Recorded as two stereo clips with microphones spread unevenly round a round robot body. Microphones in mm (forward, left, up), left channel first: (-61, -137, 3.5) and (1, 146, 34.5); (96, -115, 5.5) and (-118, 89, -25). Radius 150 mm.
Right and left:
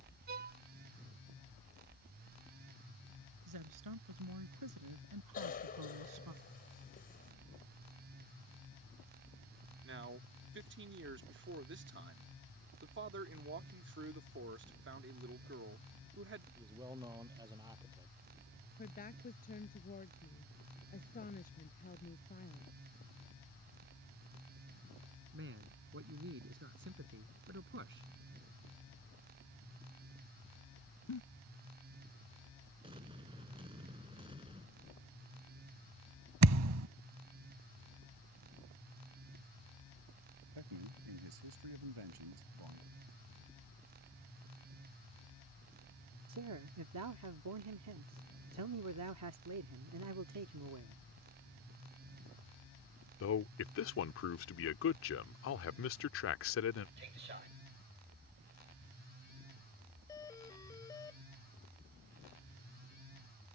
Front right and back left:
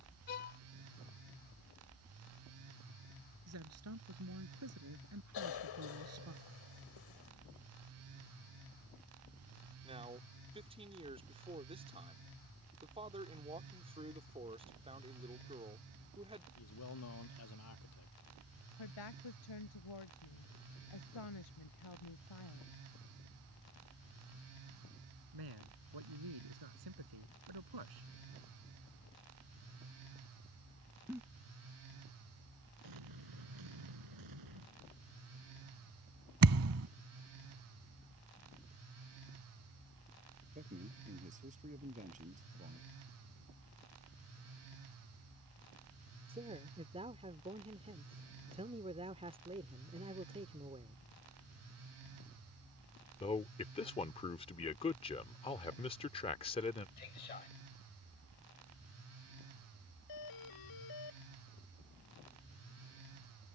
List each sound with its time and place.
0.3 s a violin: 15° left
3.5 s a woman speaking: 95° left
5.3 s a cough: 45° right
9.8 s a man speaking: 90° left
16.6 s a man speaking: straight ahead
18.8 s a woman speaking: 35° right
25.3 s a man speaking: 125° left
31.1 s a giggle: 140° right
32.8 s an explosion: 150° left
36.4 s a thud: 95° left
40.5 s a man speaking: 70° left
46.3 s a man speaking: 75° left
53.2 s a man speaking: 115° right
57.0 s a man speaking: 20° left
60.1 s a doorbell: 25° right